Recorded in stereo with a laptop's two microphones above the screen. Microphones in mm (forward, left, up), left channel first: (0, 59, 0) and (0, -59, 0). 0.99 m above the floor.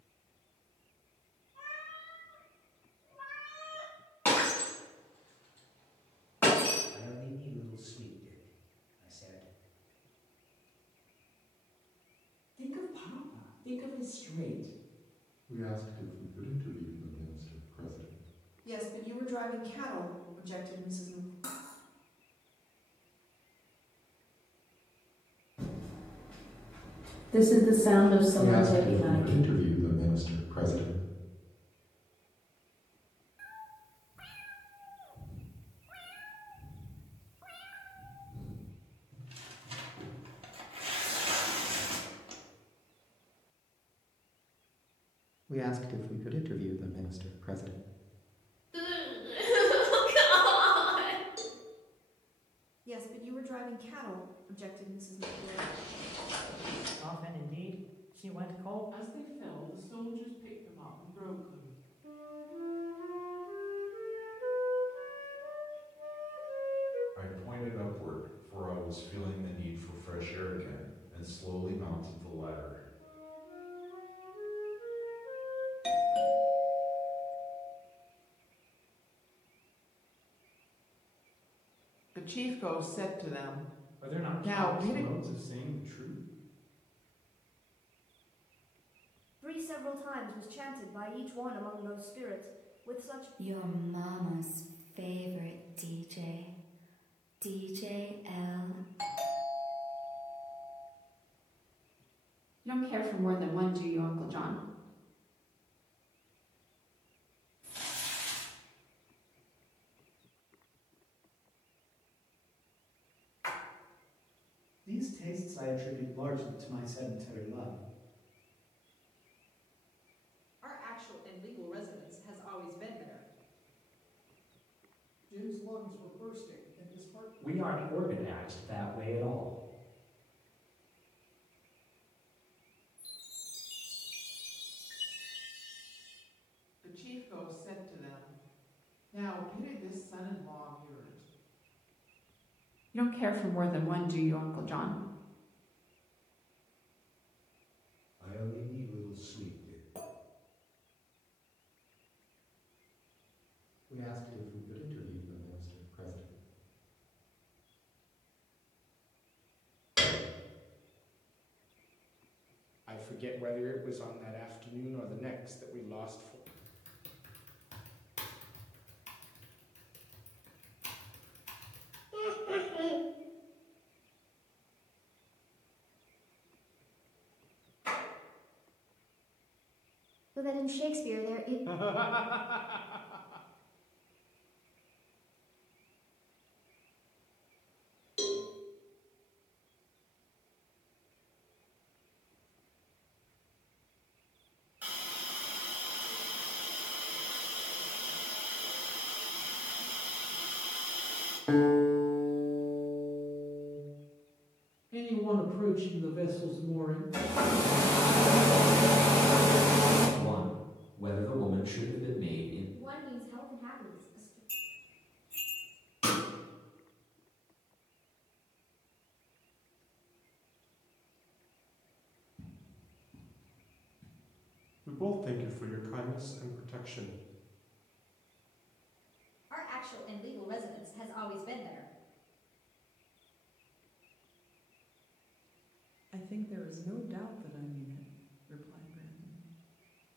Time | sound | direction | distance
1.6 | a cat meowing | 60° left (ahead or behind) | 1.0 m
4.2 | breaking glass | 15° left (ahead or behind) | 1.7 m
6.9 | a man speaking | centre (ahead or behind) | 1.9 m
12.6 | a woman speaking | 55° left (ahead or behind) | 1.7 m
15.5 | a man speaking | 20° left (ahead or behind) | 1.2 m
18.6 | a woman speaking | 40° left (ahead or behind) | 1.4 m
21.4 | cutlery clinking | 30° left (ahead or behind) | 0.7 m
25.6 | typing on a keyboard | 10° left (ahead or behind) | 1.2 m
28.4 | a man speaking | 40° left (ahead or behind) | 1.9 m
33.4 | a cat meowing | centre (ahead or behind) | 0.6 m
39.1 | tearing paper | 55° right (ahead or behind) | 0.7 m
45.5 | a man speaking | centre (ahead or behind) | 0.6 m
48.7 | crying | 10° left (ahead or behind) | 1.8 m
51.4 | a cowbell | 25° right (ahead or behind) | 0.7 m
52.9 | a woman speaking | 20° right (ahead or behind) | 0.5 m
55.2 | chewing | 50° left (ahead or behind) | 1.5 m
57.0 | a man speaking | 15° right (ahead or behind) | 1.0 m
58.9 | a woman speaking | 25° left (ahead or behind) | 1.7 m
62.0 | a flute | 75° right (ahead or behind) | 0.7 m
67.2 | a man speaking | 25° left (ahead or behind) | 1.9 m
73.0 | a flute | 50° left (ahead or behind) | 0.6 m
75.8 | a doorbell | 5° right (ahead or behind) | 0.9 m
82.2 | a woman speaking | 15° left (ahead or behind) | 0.7 m
84.0 | a man speaking | 55° right (ahead or behind) | 1.1 m
89.4 | a woman speaking | 15° right (ahead or behind) | 0.5 m
93.4 | a woman speaking | 75° right (ahead or behind) | 0.5 m
99.0 | a doorbell | 25° right (ahead or behind) | 1.4 m
102.7 | a woman speaking | 35° right (ahead or behind) | 1.1 m
107.6 | crumpling | 15° left (ahead or behind) | 1.8 m
113.4 | a splash | 30° left (ahead or behind) | 0.6 m
114.9 | a man speaking | 30° right (ahead or behind) | 1.3 m
120.6 | a woman speaking | 5° left (ahead or behind) | 1.7 m
125.3 | a woman speaking | 45° left (ahead or behind) | 1.1 m
127.4 | a man speaking | 5° right (ahead or behind) | 2.0 m
133.0 | a chime | 15° right (ahead or behind) | 1.9 m
136.8 | a woman speaking | 15° left (ahead or behind) | 1.7 m
142.9 | a woman speaking | 15° left (ahead or behind) | 0.6 m
148.2 | a man speaking | 40° right (ahead or behind) | 1.5 m
149.9 | a clink | 75° right (ahead or behind) | 0.9 m
153.9 | a man speaking | 60° left (ahead or behind) | 1.4 m
160.0 | a piano | centre (ahead or behind) | 1.9 m
162.9 | a man speaking | 5° left (ahead or behind) | 0.6 m
166.5 | typing on a keyboard | 80° left | 0.6 m
172.1 | laughter | 5° left (ahead or behind) | 0.7 m
177.9 | a clap | 15° left (ahead or behind) | 1.7 m
180.4 | a woman speaking | 20° right (ahead or behind) | 0.6 m
181.7 | laughter | 35° left (ahead or behind) | 0.6 m
188.2 | a cowbell | 60° left (ahead or behind) | 0.9 m
194.8 | a hiss | 15° right (ahead or behind) | 0.8 m
201.5 | a guitar | 10° left (ahead or behind) | 0.6 m
204.9 | a man speaking | 25° left (ahead or behind) | 0.7 m
207.1 | a hair dryer | 30° left (ahead or behind) | 1.2 m
210.2 | a man speaking | 55° left (ahead or behind) | 1.9 m
212.7 | a woman speaking | 40° right (ahead or behind) | 1.8 m
214.5 | a bell | 30° right (ahead or behind) | 1.6 m
216.0 | a snare drum | 60° left (ahead or behind) | 1.6 m
222.4 | footsteps | 40° right (ahead or behind) | 1.5 m
224.9 | a man speaking | 5° left (ahead or behind) | 0.6 m
229.5 | a woman speaking | 35° left (ahead or behind) | 0.9 m
236.1 | a woman speaking | 15° right (ahead or behind) | 0.8 m